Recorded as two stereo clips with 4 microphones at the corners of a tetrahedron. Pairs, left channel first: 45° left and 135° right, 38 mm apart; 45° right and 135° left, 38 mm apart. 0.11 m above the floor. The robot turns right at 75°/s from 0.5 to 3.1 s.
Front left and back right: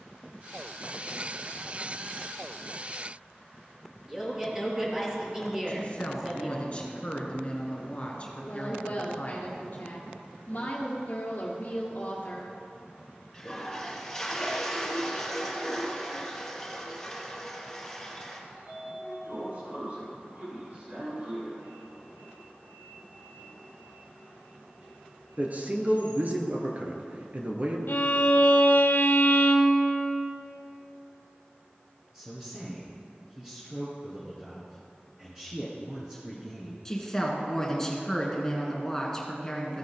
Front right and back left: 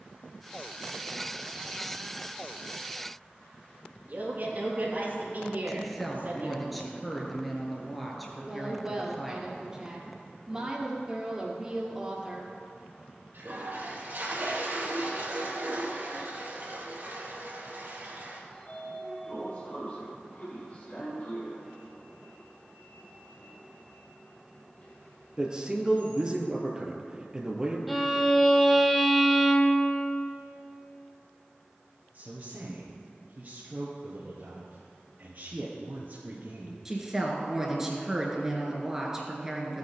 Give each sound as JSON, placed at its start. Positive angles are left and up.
{"t": 4.1, "sound": "a man speaking", "azimuth_deg": 150, "distance_m": 3.0}
{"t": 5.7, "sound": "a woman speaking", "azimuth_deg": 45, "distance_m": 1.4}
{"t": 8.4, "sound": "a woman speaking", "azimuth_deg": 70, "distance_m": 1.8}
{"t": 13.3, "sound": "a toilet flushing", "azimuth_deg": 125, "distance_m": 2.5}
{"t": 18.5, "sound": "a sliding door", "azimuth_deg": -90, "distance_m": 3.5}
{"t": 25.4, "sound": "a man speaking", "azimuth_deg": -165, "distance_m": 1.7}
{"t": 27.9, "sound": "a violin", "azimuth_deg": 45, "distance_m": 1.1}
{"t": 32.1, "sound": "a woman speaking", "azimuth_deg": 150, "distance_m": 1.9}
{"t": 36.9, "sound": "a woman speaking", "azimuth_deg": 90, "distance_m": 1.7}